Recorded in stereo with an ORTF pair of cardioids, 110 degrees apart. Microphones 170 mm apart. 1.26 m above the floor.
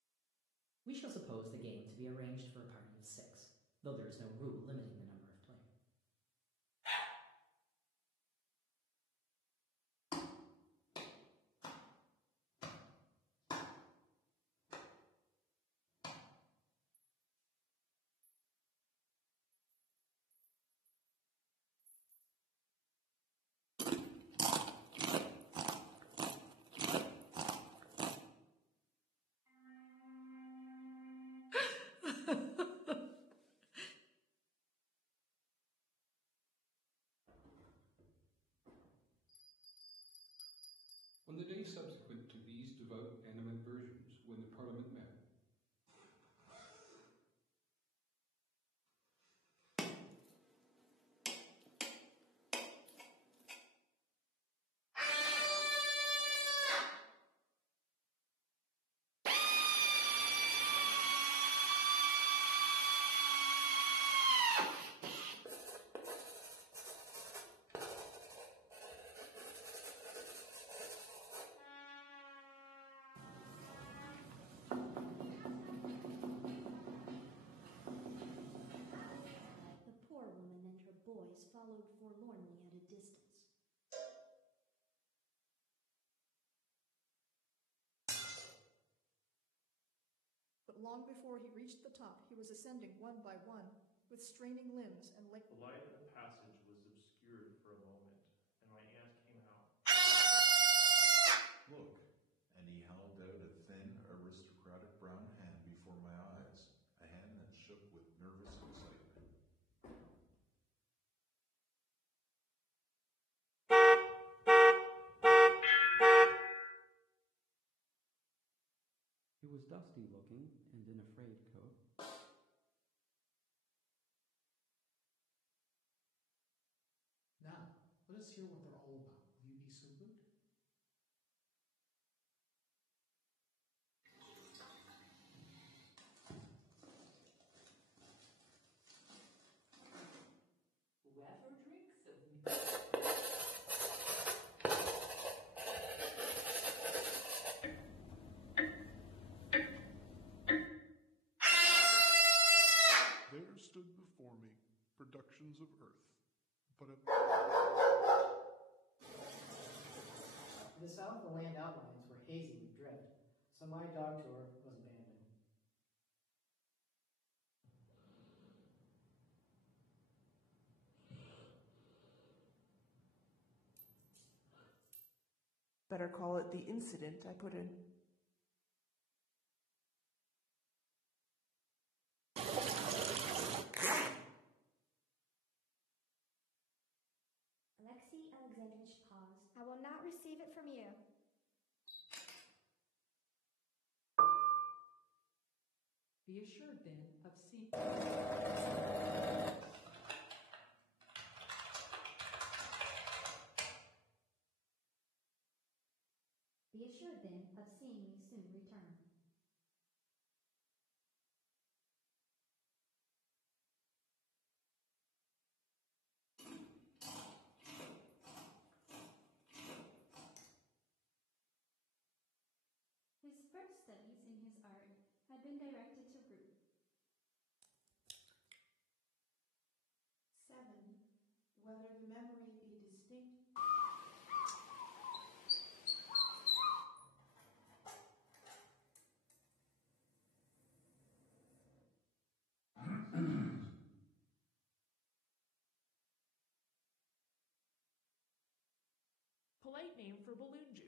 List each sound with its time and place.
0.9 s a man speaking: 30° right, 1.1 m
6.8 s a dog barking: 35° left, 2.5 m
10.1 s a clap: 25° left, 1.8 m
16.9 s a rattle: 60° right, 3 m
23.8 s chewing: 30° right, 0.5 m
29.5 s a flute: 15° right, 4 m
31.5 s a giggle: 5° left, 0.6 m
37.3 s a thud: 40° right, 3 m
39.3 s a bell: 50° left, 1.9 m
41.3 s a man speaking: 35° right, 1.7 m
45.9 s a zipper: 35° right, 4 m
49.8 s chopping: straight ahead, 1.1 m
55.0 s a scream: 5° right, 1.6 m
59.2 s a drill: 60° right, 1.1 m
65.5 s writing: 15° right, 1.1 m
71.5 s a trumpet: 30° left, 2.5 m
73.2 s knocking: 60° right, 1.0 m
79.9 s a woman speaking: 40° right, 0.8 m
83.9 s a cowbell: 55° right, 4 m
88.1 s dishes clattering: 20° right, 1.4 m
90.7 s a woman speaking: 60° right, 0.8 m
95.5 s a man speaking: 65° left, 1.8 m
99.9 s a scream: 25° right, 0.6 m
101.7 s a man speaking: 20° right, 1.6 m
108.5 s a thud: 45° left, 2 m
113.7 s an alarm: 5° right, 0.5 m
115.6 s a bell: 45° left, 0.9 m
119.4 s a man speaking: 40° right, 0.6 m
122.0 s a snare drum: 30° left, 1.6 m
127.4 s a man speaking: 55° left, 1.4 m
134.1 s boiling: 70° right, 3 m
136.0 s a drawer: 25° right, 1.7 m
141.0 s a woman speaking: 40° right, 3.5 m
142.5 s writing: 10° right, 0.8 m
147.6 s ticking: 35° left, 0.7 m
151.4 s a scream: 10° right, 1.9 m
153.3 s a man speaking: straight ahead, 0.5 m
157.1 s a dog barking: 20° left, 3.5 m
159.0 s dripping: 55° right, 3.5 m
160.8 s a man speaking: 15° left, 3.5 m
167.6 s breathing: 60° left, 1.7 m
173.8 s a rattle: 15° right, 1.2 m
175.9 s a woman speaking: 15° left, 0.6 m
182.4 s dripping: 40° right, 0.5 m
183.7 s a zipper: 15° right, 0.8 m
187.8 s a woman speaking: 55° right, 0.9 m
189.6 s a woman speaking: 45° left, 0.8 m
191.9 s a camera shutter: 15° left, 1.4 m
194.2 s a piano: 55° right, 0.6 m
196.3 s a woman speaking: 60° left, 0.9 m
197.7 s a drill: 10° left, 0.8 m
199.6 s typing on a keyboard: 30° right, 1.2 m
206.7 s a woman speaking: 20° right, 1.2 m
216.4 s chewing: 5° left, 4 m
220.4 s a finger snap: 45° left, 1.6 m
223.2 s a woman speaking: 10° left, 1.4 m
227.6 s a crack: 35° right, 0.7 m
230.3 s a woman speaking: 25° left, 2.5 m
233.6 s a bird: 55° left, 0.7 m
237.0 s a dropped coin: 25° left, 2.5 m
242.8 s throat clearing: 35° left, 2.0 m
249.6 s a woman speaking: 60° left, 0.6 m